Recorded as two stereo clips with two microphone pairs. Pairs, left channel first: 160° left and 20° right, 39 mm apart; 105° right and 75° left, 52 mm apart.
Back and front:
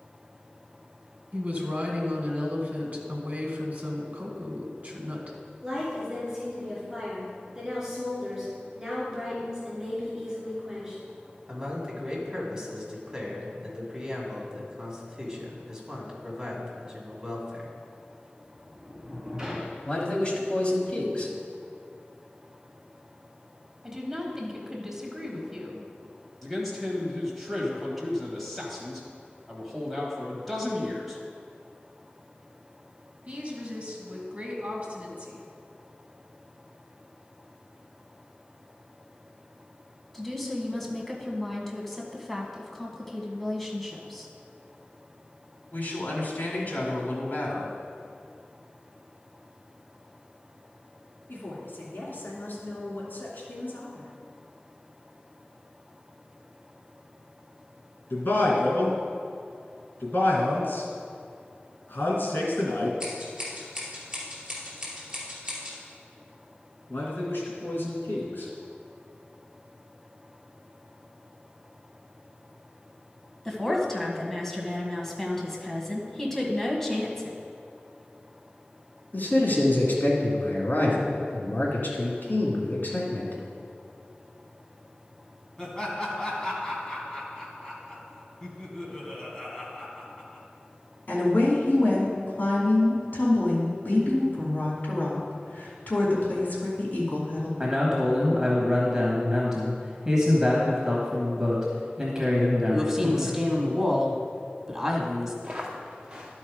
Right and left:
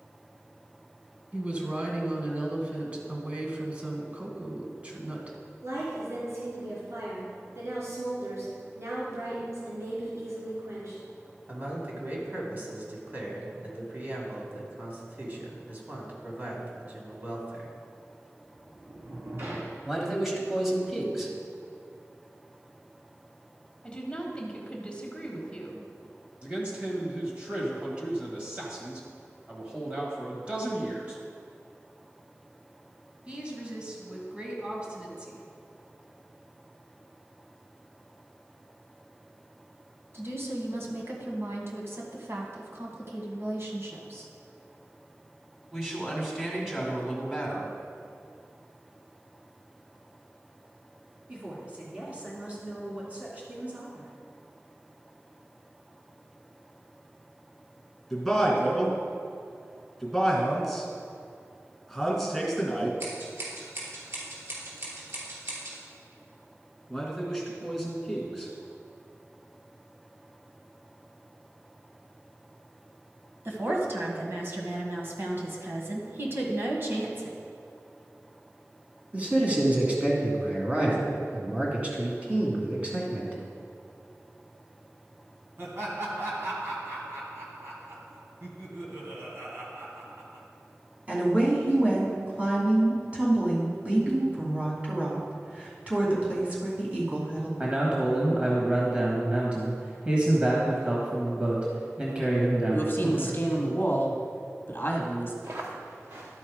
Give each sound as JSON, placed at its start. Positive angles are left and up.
{"t": 1.3, "sound": "a woman speaking", "azimuth_deg": 20, "distance_m": 1.7}
{"t": 5.6, "sound": "a woman speaking", "azimuth_deg": 50, "distance_m": 2.5}
{"t": 11.5, "sound": "a man speaking", "azimuth_deg": 40, "distance_m": 2.0}
{"t": 18.4, "sound": "a sliding door", "azimuth_deg": 55, "distance_m": 2.5}
{"t": 19.9, "sound": "a man speaking", "azimuth_deg": 160, "distance_m": 1.5}
{"t": 23.8, "sound": "a woman speaking", "azimuth_deg": -75, "distance_m": 1.2}
{"t": 26.4, "sound": "a man speaking", "azimuth_deg": 65, "distance_m": 1.6}
{"t": 33.2, "sound": "a woman speaking", "azimuth_deg": 20, "distance_m": 2.0}
{"t": 40.1, "sound": "a woman speaking", "azimuth_deg": 75, "distance_m": 1.5}
{"t": 45.7, "sound": "a woman speaking", "azimuth_deg": 155, "distance_m": 2.0}
{"t": 51.3, "sound": "a woman speaking", "azimuth_deg": 140, "distance_m": 2.5}
{"t": 58.1, "sound": "a man speaking", "azimuth_deg": 165, "distance_m": 3.0}
{"t": 63.0, "sound": "scissors", "azimuth_deg": 50, "distance_m": 3.0}
{"t": 66.9, "sound": "a man speaking", "azimuth_deg": 165, "distance_m": 3.0}
{"t": 73.5, "sound": "a woman speaking", "azimuth_deg": 85, "distance_m": 1.5}
{"t": 79.1, "sound": "a man speaking", "azimuth_deg": 140, "distance_m": 2.0}
{"t": 85.6, "sound": "laughter", "azimuth_deg": 95, "distance_m": 2.0}
{"t": 91.1, "sound": "a woman speaking", "azimuth_deg": 135, "distance_m": 2.5}
{"t": 97.6, "sound": "a man speaking", "azimuth_deg": 35, "distance_m": 1.3}
{"t": 102.7, "sound": "a woman speaking", "azimuth_deg": -95, "distance_m": 1.5}
{"t": 105.4, "sound": "footsteps", "azimuth_deg": 50, "distance_m": 2.0}